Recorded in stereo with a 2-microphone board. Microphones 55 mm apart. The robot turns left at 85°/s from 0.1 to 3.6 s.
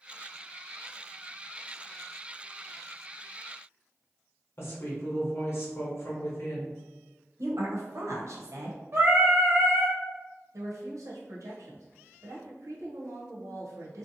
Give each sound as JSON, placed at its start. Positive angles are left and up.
{"t": 4.6, "sound": "a woman speaking", "side_deg": 50, "distance_m": 1.0}
{"t": 7.4, "sound": "a woman speaking", "side_deg": -70, "distance_m": 0.8}
{"t": 8.9, "sound": "singing", "side_deg": -50, "distance_m": 0.8}
{"t": 10.5, "sound": "a woman speaking", "side_deg": -75, "distance_m": 0.7}